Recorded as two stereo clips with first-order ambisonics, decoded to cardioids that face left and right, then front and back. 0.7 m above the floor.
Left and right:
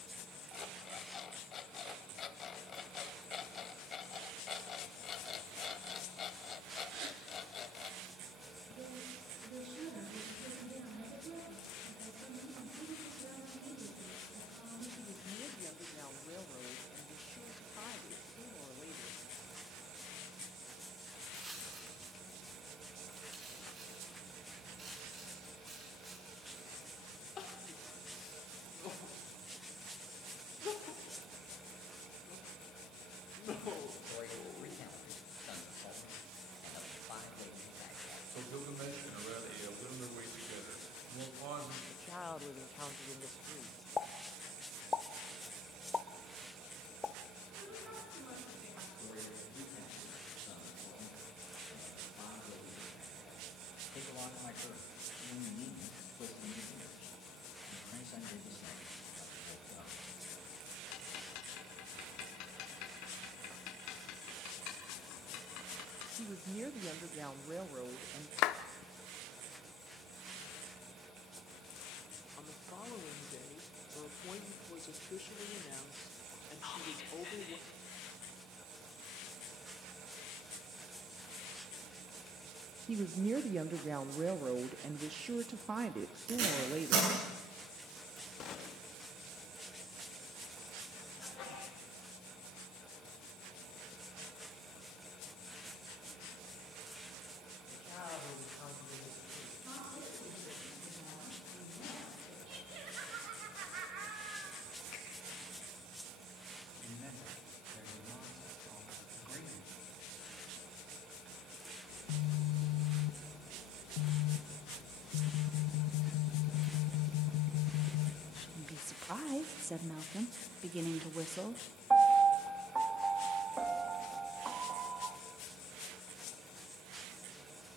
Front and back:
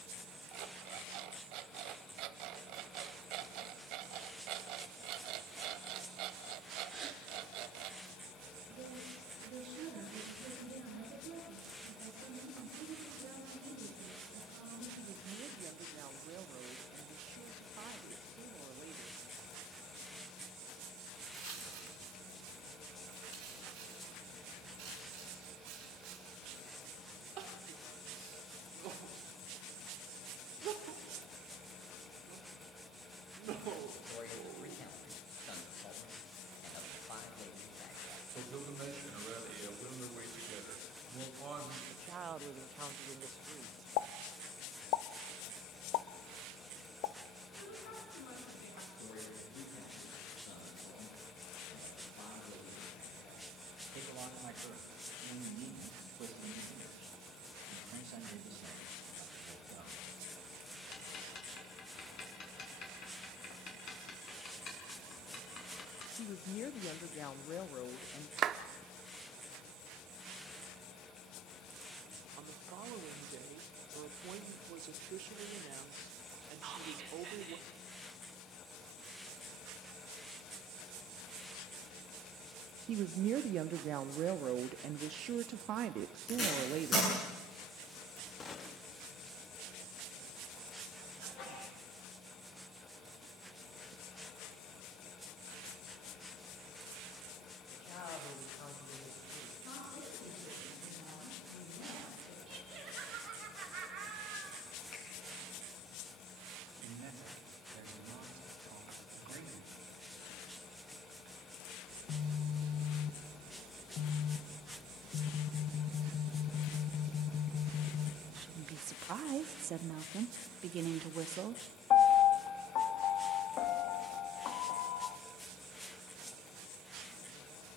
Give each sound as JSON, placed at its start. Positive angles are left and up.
{"t": 0.5, "sound": "an alarm clock", "azimuth_deg": 155, "distance_m": 1.3}
{"t": 6.9, "sound": "a gasp", "azimuth_deg": -115, "distance_m": 2.5}
{"t": 8.7, "sound": "a woman speaking", "azimuth_deg": -135, "distance_m": 8.0}
{"t": 15.0, "sound": "a woman speaking", "azimuth_deg": 155, "distance_m": 1.4}
{"t": 21.2, "sound": "footsteps", "azimuth_deg": -165, "distance_m": 5.0}
{"t": 27.4, "sound": "crying", "azimuth_deg": 150, "distance_m": 2.0}
{"t": 34.0, "sound": "a man speaking", "azimuth_deg": 45, "distance_m": 3.0}
{"t": 38.3, "sound": "a man speaking", "azimuth_deg": -115, "distance_m": 3.0}
{"t": 41.9, "sound": "a woman speaking", "azimuth_deg": 160, "distance_m": 0.6}
{"t": 44.0, "sound": "a pop", "azimuth_deg": 15, "distance_m": 0.7}
{"t": 47.5, "sound": "a woman speaking", "azimuth_deg": -15, "distance_m": 8.0}
{"t": 48.9, "sound": "a man speaking", "azimuth_deg": 0, "distance_m": 10.0}
{"t": 53.9, "sound": "a man speaking", "azimuth_deg": 145, "distance_m": 3.0}
{"t": 60.9, "sound": "ticking", "azimuth_deg": 60, "distance_m": 4.5}
{"t": 66.2, "sound": "a woman speaking", "azimuth_deg": -15, "distance_m": 0.7}
{"t": 68.4, "sound": "a clap", "azimuth_deg": 120, "distance_m": 0.8}
{"t": 72.4, "sound": "a woman speaking", "azimuth_deg": 155, "distance_m": 1.2}
{"t": 76.6, "sound": "whispering", "azimuth_deg": 130, "distance_m": 1.7}
{"t": 82.9, "sound": "a woman speaking", "azimuth_deg": -155, "distance_m": 0.6}
{"t": 86.3, "sound": "tape being pulled", "azimuth_deg": -70, "distance_m": 9.0}
{"t": 88.4, "sound": "a gunshot", "azimuth_deg": 55, "distance_m": 0.7}
{"t": 91.2, "sound": "a sneeze", "azimuth_deg": 30, "distance_m": 8.5}
{"t": 97.7, "sound": "a woman speaking", "azimuth_deg": 30, "distance_m": 5.0}
{"t": 99.6, "sound": "a woman speaking", "azimuth_deg": -5, "distance_m": 10.0}
{"t": 102.5, "sound": "laughter", "azimuth_deg": -125, "distance_m": 4.0}
{"t": 104.9, "sound": "a finger snap", "azimuth_deg": 45, "distance_m": 7.5}
{"t": 106.8, "sound": "a man speaking", "azimuth_deg": -175, "distance_m": 4.0}
{"t": 111.9, "sound": "a phone buzzing", "azimuth_deg": 55, "distance_m": 1.1}
{"t": 118.3, "sound": "a woman speaking", "azimuth_deg": -170, "distance_m": 0.8}
{"t": 121.9, "sound": "a piano", "azimuth_deg": -20, "distance_m": 0.9}